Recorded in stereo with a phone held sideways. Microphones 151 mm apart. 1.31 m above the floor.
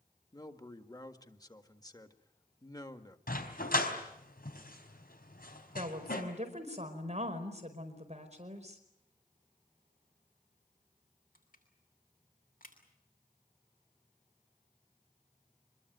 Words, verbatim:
Melbury roused himself and said, "No, no." "Well, we'll sing a different song anon," said one of the bachelors.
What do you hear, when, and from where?
0.3 s a man speaking: 25° left (ahead or behind), 1.7 m
3.3 s a dog barking: 75° left (ahead or behind), 4 m
5.8 s a woman speaking: 50° right (ahead or behind), 5 m
11.3 s crushing: 70° left (ahead or behind), 8 m